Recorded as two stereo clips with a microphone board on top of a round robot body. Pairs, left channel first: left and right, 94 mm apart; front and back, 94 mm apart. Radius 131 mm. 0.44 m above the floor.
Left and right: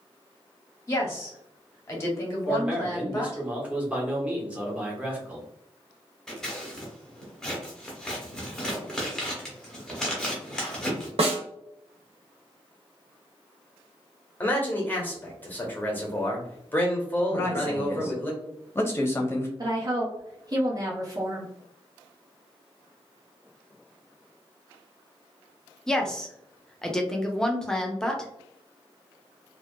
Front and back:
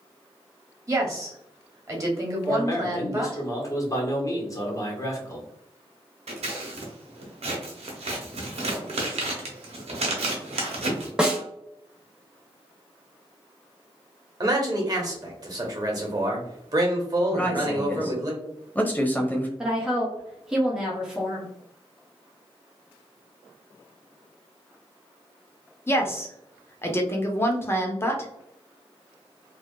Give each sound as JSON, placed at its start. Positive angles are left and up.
{"t": 0.9, "sound": "a woman speaking", "azimuth_deg": 140, "distance_m": 1.1}
{"t": 2.5, "sound": "a man speaking", "azimuth_deg": -20, "distance_m": 1.2}
{"t": 6.3, "sound": "scissors", "azimuth_deg": 175, "distance_m": 0.7}
{"t": 11.2, "sound": "a snare drum", "azimuth_deg": -95, "distance_m": 1.0}
{"t": 14.4, "sound": "a man speaking", "azimuth_deg": 150, "distance_m": 1.0}
{"t": 17.3, "sound": "a man speaking", "azimuth_deg": 55, "distance_m": 0.9}
{"t": 19.6, "sound": "a woman speaking", "azimuth_deg": -100, "distance_m": 0.9}
{"t": 25.9, "sound": "a woman speaking", "azimuth_deg": 15, "distance_m": 0.8}